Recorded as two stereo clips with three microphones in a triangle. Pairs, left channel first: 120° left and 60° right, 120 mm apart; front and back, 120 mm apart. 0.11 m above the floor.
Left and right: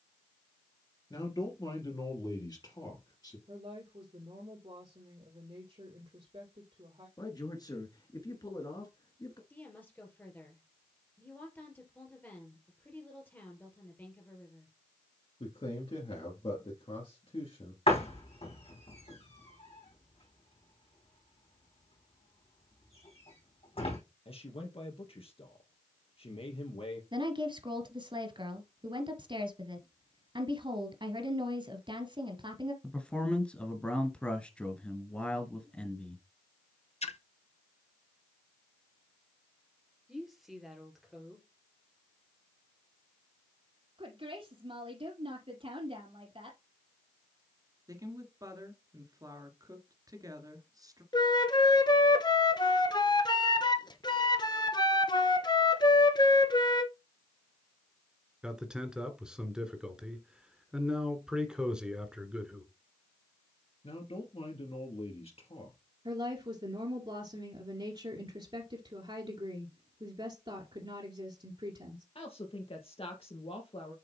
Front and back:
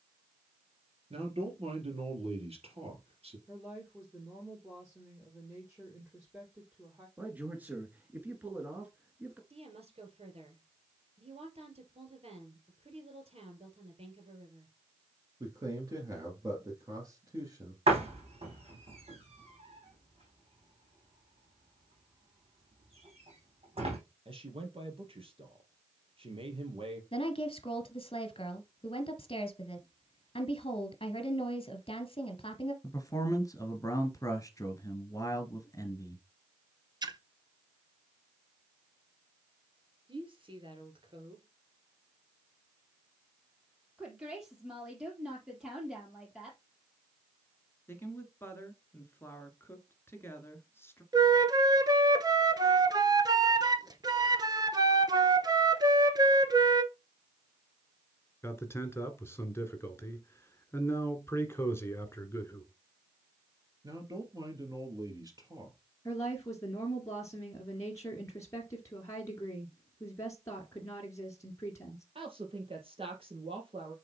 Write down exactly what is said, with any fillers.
Now don't mind an old lady's talk. Her life was the normal blossoming of a nature introspective to a high... By George, sir, if you pull it off, you've got... Thea must go further. He walked on to Pont-Aven, a pretty little town built on the bank of a river. We claim to have, but the Constitution... As she went by a butcher's stall, she made him weigh... Then I gave scroll to the slave girl, who went upstairs with it. And behold, I heard a noise of dancing and clapping of... The performance of a brown thrush drove him wild with envy. Do you see that old cove? Good gracious, Molly, don't knock the town down like that. Thickened with butter and flour cooked together. Str- Got the tent up with some difficulty, and now pretty cozy after a good hoop. Now don't mind an old lady's talk. Her life was the normal blossoming of a nature introspective to a high degree, whose best thought could not exist in pretense. I also think that stocks and wallflower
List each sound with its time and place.
1.1 s a man speaking: 170° left, 3 m
3.5 s a woman speaking: 100° right, 4 m
7.2 s a man speaking: 115° left, 1.4 m
9.5 s a woman speaking: 170° right, 3 m
15.4 s a man speaking: 130° left, 2.5 m
17.9 s a door slam: 150° left, 4 m
24.2 s a man speaking: 150° left, 2.5 m
27.1 s a woman speaking: 25° right, 1.8 m
32.8 s a man speaking: 45° left, 1.6 m
37.0 s a splash: 135° left, 0.6 m
40.1 s a woman speaking: 150° right, 3 m
44.0 s a woman speaking: 95° right, 4 m
47.9 s a woman speaking: 50° right, 1.6 m
51.1 s a flute: 145° left, 0.8 m
58.4 s a man speaking: 10° left, 1.6 m
63.8 s a man speaking: 130° left, 2.5 m
66.0 s a woman speaking: 50° right, 1.8 m
72.2 s a woman speaking: 150° left, 3 m